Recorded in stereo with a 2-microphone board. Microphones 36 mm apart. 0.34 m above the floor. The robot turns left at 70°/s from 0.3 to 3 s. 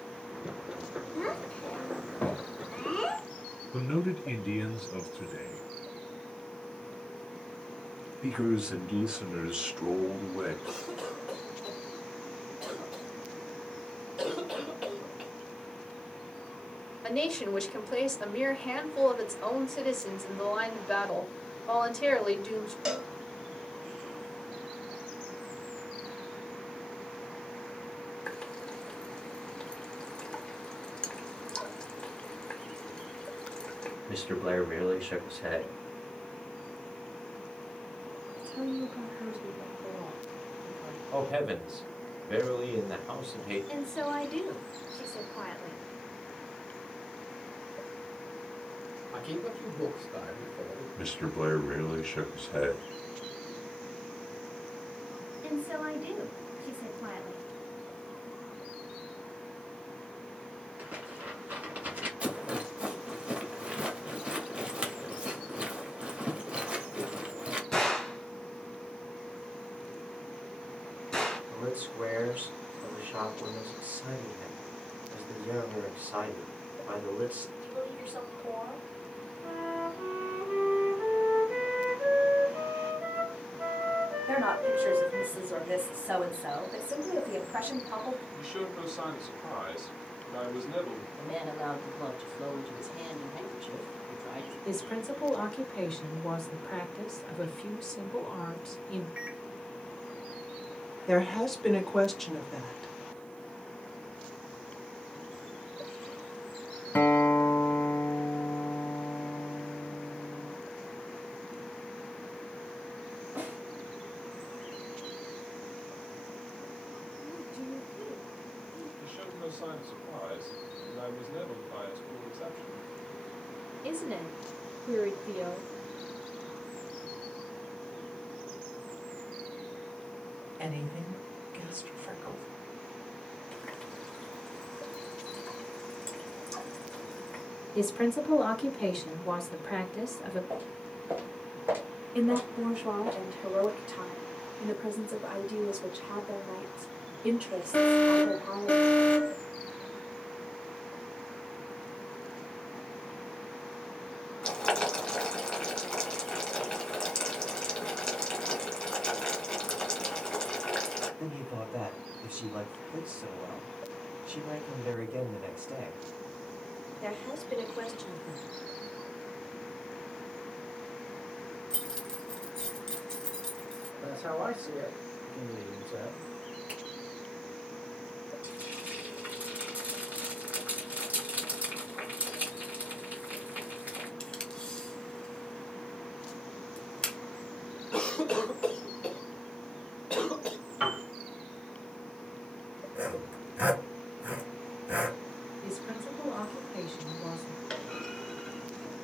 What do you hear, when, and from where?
1.1 s a child speaking: 15° left (ahead or behind), 0.7 m; by 3.2 s 20° left (ahead or behind), 0.7 m
3.7 s a man speaking: 15° left (ahead or behind), 1.3 m
8.2 s a man speaking: 25° right (ahead or behind), 1.2 m
10.6 s a cough: 15° right (ahead or behind), 1.3 m
17.0 s a woman speaking: 10° left (ahead or behind), 1.0 m
22.9 s a cowbell: 15° right (ahead or behind), 0.7 m
28.3 s a running tap: 25° left (ahead or behind), 0.5 m
34.1 s a man speaking: 20° right (ahead or behind), 1.3 m
38.4 s a woman speaking: 45° right (ahead or behind), 1.1 m
41.1 s a man speaking: 20° right (ahead or behind), 1.2 m
43.7 s a woman speaking: 15° left (ahead or behind), 0.8 m
49.1 s a man speaking: 15° right (ahead or behind), 1.9 m
51.0 s a man speaking: 15° left (ahead or behind), 2 m
55.4 s a woman speaking: 50° right (ahead or behind), 1.8 m
60.8 s tearing paper: 50° right (ahead or behind), 1.7 m
62.2 s a rattle: 30° right (ahead or behind), 0.9 m
67.7 s a gunshot: 15° left (ahead or behind), 1.7 m
71.5 s a man speaking: 50° right (ahead or behind), 2.5 m
77.6 s a woman speaking: 50° right (ahead or behind), 2.5 m
79.4 s a flute: 60° right (ahead or behind), 2 m
84.3 s a woman speaking: 60° right (ahead or behind), 2.5 m
88.3 s a man speaking: 20° right (ahead or behind), 2.0 m
91.2 s a woman speaking: 20° right (ahead or behind), 1.7 m
94.7 s a woman speaking: 10° left (ahead or behind), 0.9 m
99.2 s a microwave: 35° right (ahead or behind), 0.8 m
101.1 s a woman speaking: 5° left (ahead or behind), 0.9 m
107.0 s a guitar: 70° left (ahead or behind), 0.5 m
113.3 s a snare drum: 55° right (ahead or behind), 1.1 m
117.2 s a woman speaking: 45° right (ahead or behind), 2 m
119.0 s a man speaking: 45° right (ahead or behind), 2 m
123.8 s a woman speaking: 45° right (ahead or behind), 1.9 m
130.6 s a woman speaking: 45° right (ahead or behind), 2.5 m
133.5 s a running tap: 15° left (ahead or behind), 1.2 m
137.8 s a woman speaking: 5° left (ahead or behind), 0.8 m
140.5 s footsteps: 50° right (ahead or behind), 1.3 m
142.2 s a woman speaking: 35° right (ahead or behind), 1.1 m
147.7 s an alarm: 35° left (ahead or behind), 0.8 m
154.4 s boiling: 20° left (ahead or behind), 1.3 m
161.2 s a man speaking: 35° right (ahead or behind), 1.8 m
167.0 s a woman speaking: 10° left (ahead or behind), 0.9 m
171.7 s keys jangling: 15° left (ahead or behind), 1.2 m
174.0 s a man speaking: 45° right (ahead or behind), 1.9 m
176.7 s a finger snap: 50° right (ahead or behind), 2 m
178.4 s frying: 50° right (ahead or behind), 2.5 m
184.2 s tape being pulled: 20° left (ahead or behind), 1.0 m
187.9 s a cough: 30° left (ahead or behind), 1.0 m
190.8 s a piano: 40° right (ahead or behind), 1.6 m
192.9 s sawing: 60° right (ahead or behind), 2 m
195.6 s a woman speaking: 10° right (ahead or behind), 1.3 m
197.7 s a clunk: 10° left (ahead or behind), 1.4 m